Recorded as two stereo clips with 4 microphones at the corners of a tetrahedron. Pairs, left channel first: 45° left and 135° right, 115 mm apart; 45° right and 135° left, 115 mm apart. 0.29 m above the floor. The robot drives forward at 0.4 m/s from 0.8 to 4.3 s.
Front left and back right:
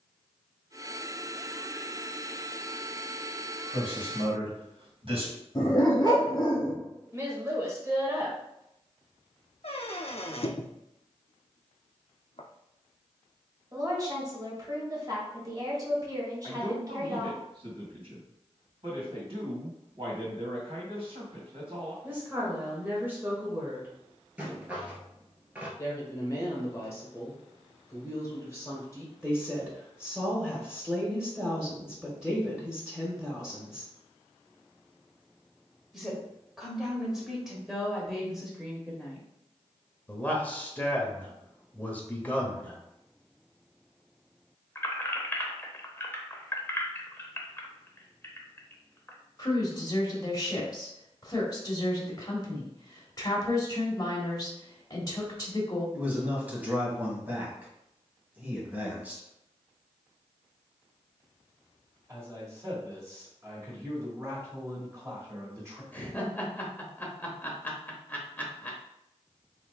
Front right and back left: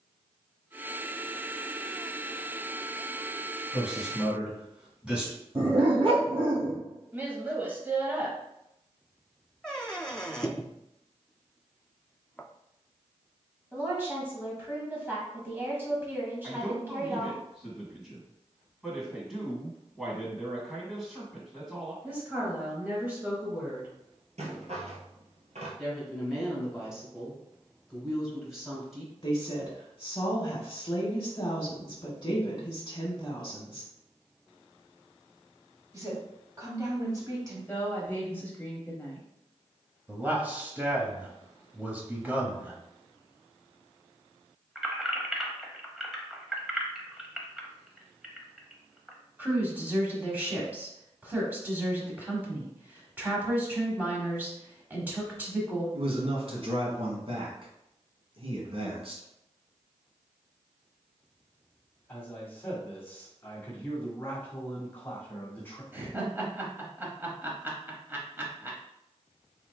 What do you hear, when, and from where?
3.7 s a man speaking: 145° right, 2 m; by 5.3 s 150° right, 2.5 m
5.5 s a dog barking: 100° left, 1.7 m
7.1 s a woman speaking: 170° right, 1.1 m
9.6 s a squeak: 35° left, 0.6 m
13.7 s a woman speaking: 165° right, 1.6 m
16.4 s a man speaking: 140° right, 2 m
22.0 s a woman speaking: straight behind, 1.2 m
24.4 s a rattle: 150° left, 1.3 m
25.8 s a woman speaking: 55° left, 1.6 m
29.2 s a woman speaking: 55° right, 1.1 m
35.9 s a woman speaking: 140° left, 1.5 m
37.7 s a woman speaking: 50° right, 0.9 m
40.1 s a man speaking: 90° left, 0.9 m
44.8 s keys jangling: 55° left, 0.7 m
49.4 s a woman speaking: 70° left, 1.3 m
55.9 s a man speaking: 150° left, 1.7 m
62.1 s a man speaking: 100° right, 1.6 m
65.9 s laughter: 95° left, 1.0 m